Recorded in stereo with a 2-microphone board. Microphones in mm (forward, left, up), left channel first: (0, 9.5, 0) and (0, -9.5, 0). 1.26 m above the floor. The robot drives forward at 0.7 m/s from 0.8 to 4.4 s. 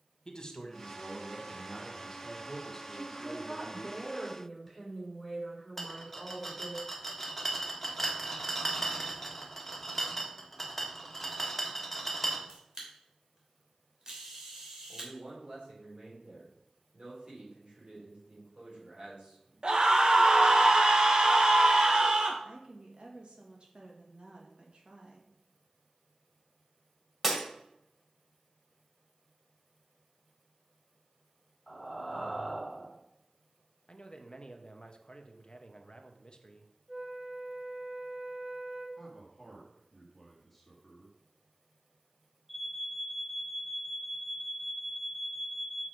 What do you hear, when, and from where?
0.2 s a man speaking: 35° left (ahead or behind), 1.4 m; by 3.9 s 15° left (ahead or behind), 3.5 m
2.9 s a woman speaking: centre (ahead or behind), 2.5 m
5.8 s a rattle: 10° left (ahead or behind), 1.4 m
12.5 s a camera shutter: 30° right (ahead or behind), 2.5 m
14.9 s a man speaking: 50° right (ahead or behind), 4.5 m
19.6 s a scream: 45° right (ahead or behind), 0.6 m
22.4 s a woman speaking: 55° right (ahead or behind), 2 m
27.2 s breaking glass: 15° right (ahead or behind), 2 m
31.7 s breathing: 10° left (ahead or behind), 3.5 m
33.9 s a man speaking: 40° left (ahead or behind), 0.9 m
36.9 s a flute: 75° right (ahead or behind), 2.5 m
39.0 s a man speaking: 5° left (ahead or behind), 2 m
42.5 s an alarm: 15° right (ahead or behind), 3 m